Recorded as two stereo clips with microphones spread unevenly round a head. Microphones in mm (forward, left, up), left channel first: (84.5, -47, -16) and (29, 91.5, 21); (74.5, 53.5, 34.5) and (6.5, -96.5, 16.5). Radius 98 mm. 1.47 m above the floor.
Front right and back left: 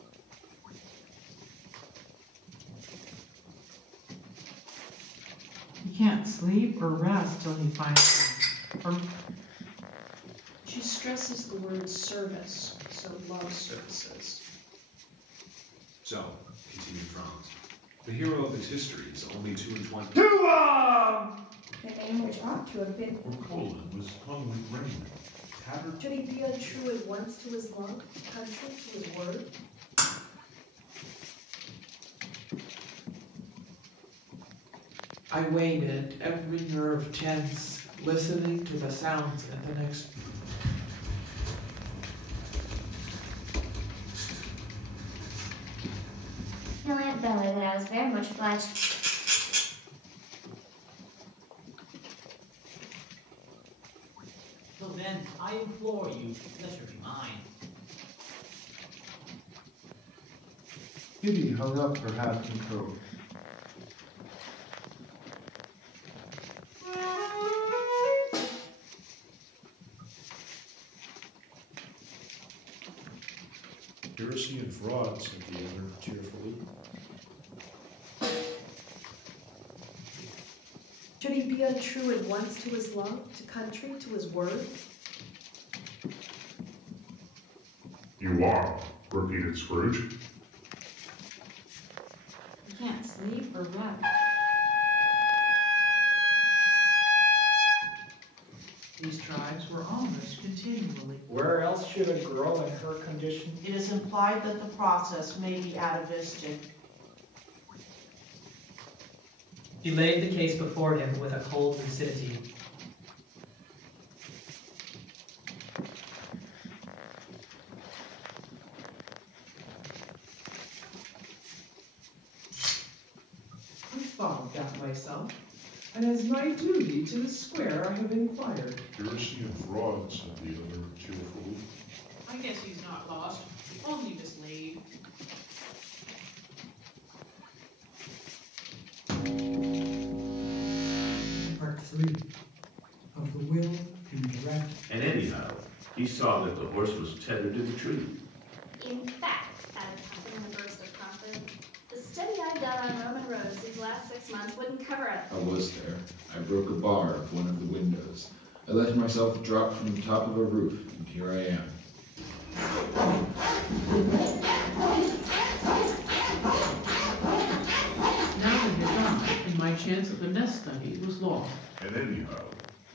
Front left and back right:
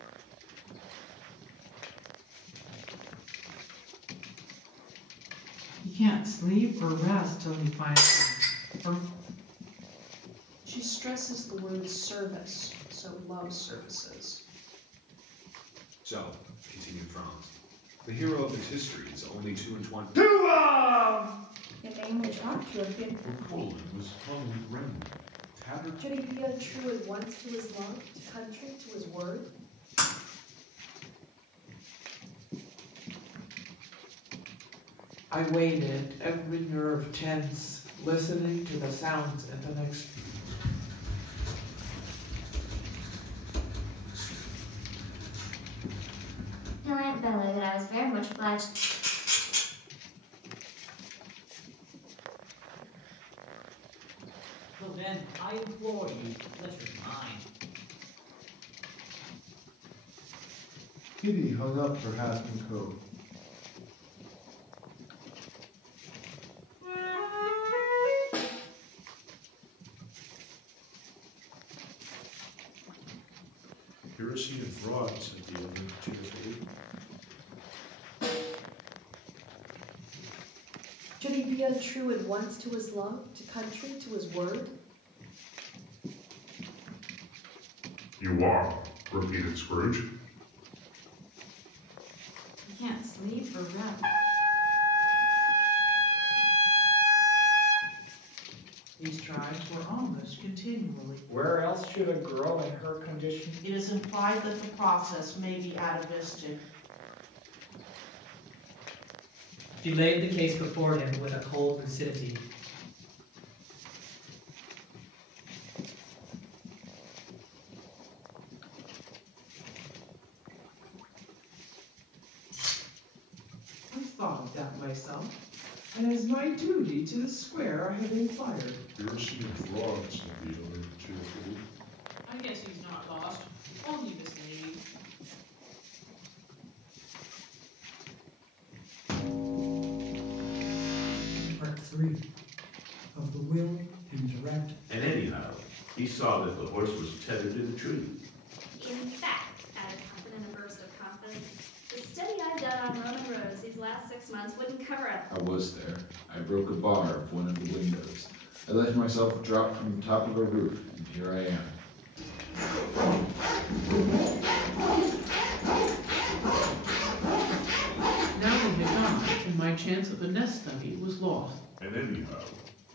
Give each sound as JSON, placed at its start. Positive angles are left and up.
{"t": 5.8, "sound": "a woman speaking", "azimuth_deg": 30, "distance_m": 1.1}
{"t": 8.0, "sound": "breaking glass", "azimuth_deg": 85, "distance_m": 1.2}
{"t": 10.7, "sound": "a woman speaking", "azimuth_deg": -45, "distance_m": 0.8}
{"t": 16.1, "sound": "a man speaking", "azimuth_deg": 130, "distance_m": 0.8}
{"t": 20.1, "sound": "a shout", "azimuth_deg": 60, "distance_m": 0.9}
{"t": 21.8, "sound": "a woman speaking", "azimuth_deg": -175, "distance_m": 0.5}
{"t": 23.2, "sound": "a man speaking", "azimuth_deg": -155, "distance_m": 1.1}
{"t": 26.0, "sound": "a woman speaking", "azimuth_deg": -45, "distance_m": 0.8}
{"t": 30.0, "sound": "breaking glass", "azimuth_deg": 45, "distance_m": 1.7}
{"t": 35.3, "sound": "a woman speaking", "azimuth_deg": 145, "distance_m": 0.7}
{"t": 40.1, "sound": "writing", "azimuth_deg": 75, "distance_m": 1.8}
{"t": 46.8, "sound": "a woman speaking", "azimuth_deg": 75, "distance_m": 1.1}
{"t": 48.8, "sound": "a camera shutter", "azimuth_deg": 135, "distance_m": 1.0}
{"t": 54.8, "sound": "a man speaking", "azimuth_deg": 115, "distance_m": 1.0}
{"t": 61.2, "sound": "a man speaking", "azimuth_deg": 30, "distance_m": 1.0}
{"t": 66.8, "sound": "a flute", "azimuth_deg": 25, "distance_m": 1.3}
{"t": 68.3, "sound": "a snare drum", "azimuth_deg": -20, "distance_m": 0.5}
{"t": 74.2, "sound": "a man speaking", "azimuth_deg": 80, "distance_m": 0.5}
{"t": 78.2, "sound": "a snare drum", "azimuth_deg": 50, "distance_m": 1.6}
{"t": 81.2, "sound": "a woman speaking", "azimuth_deg": -55, "distance_m": 0.6}
{"t": 88.2, "sound": "a man speaking", "azimuth_deg": 80, "distance_m": 1.4}
{"t": 92.7, "sound": "a woman speaking", "azimuth_deg": 55, "distance_m": 0.8}
{"t": 94.0, "sound": "a trumpet", "azimuth_deg": 130, "distance_m": 1.1}
{"t": 99.0, "sound": "a woman speaking", "azimuth_deg": 125, "distance_m": 0.6}
{"t": 101.3, "sound": "a man speaking", "azimuth_deg": 65, "distance_m": 1.2}
{"t": 103.6, "sound": "a woman speaking", "azimuth_deg": 100, "distance_m": 1.7}
{"t": 109.8, "sound": "a man speaking", "azimuth_deg": 40, "distance_m": 1.2}
{"t": 122.5, "sound": "keys jangling", "azimuth_deg": 30, "distance_m": 1.1}
{"t": 123.9, "sound": "a woman speaking", "azimuth_deg": 75, "distance_m": 1.5}
{"t": 129.0, "sound": "a man speaking", "azimuth_deg": 35, "distance_m": 1.1}
{"t": 132.3, "sound": "a woman speaking", "azimuth_deg": 100, "distance_m": 1.4}
{"t": 139.1, "sound": "a microwave", "azimuth_deg": 140, "distance_m": 0.7}
{"t": 141.6, "sound": "a man speaking", "azimuth_deg": -75, "distance_m": 0.8}
{"t": 144.9, "sound": "a man speaking", "azimuth_deg": 95, "distance_m": 1.3}
{"t": 148.8, "sound": "a woman speaking", "azimuth_deg": 45, "distance_m": 1.0}
{"t": 155.3, "sound": "a man speaking", "azimuth_deg": 80, "distance_m": 1.0}
{"t": 162.2, "sound": "a zipper", "azimuth_deg": 65, "distance_m": 1.1}
{"t": 168.3, "sound": "a woman speaking", "azimuth_deg": -95, "distance_m": 0.6}
{"t": 171.8, "sound": "a man speaking", "azimuth_deg": 40, "distance_m": 1.0}